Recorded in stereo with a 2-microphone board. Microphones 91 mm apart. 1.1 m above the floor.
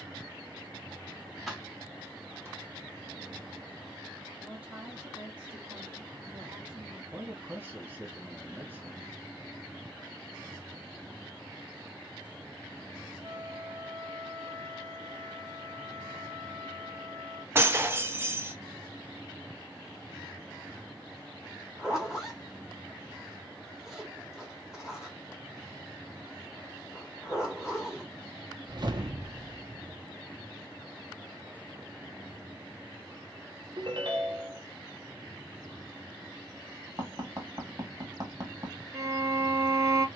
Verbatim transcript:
Why the presso system on that next thing?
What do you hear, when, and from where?
1.5 s keys jangling: centre (ahead or behind), 1.2 m; by 2.6 s 30° right (ahead or behind), 0.8 m
4.4 s a woman speaking: 10° right (ahead or behind), 1.3 m
7.1 s a man speaking: 20° right (ahead or behind), 1.4 m
13.2 s a flute: 55° right (ahead or behind), 1.2 m
17.6 s breaking glass: 25° right (ahead or behind), 0.5 m
21.8 s a zipper: 5° right (ahead or behind), 1.5 m
28.7 s a whoosh: 50° right (ahead or behind), 0.7 m
33.8 s a ringtone: 60° right (ahead or behind), 0.8 m
37.0 s tapping: 40° right (ahead or behind), 1.4 m
38.9 s a violin: 35° right (ahead or behind), 1.0 m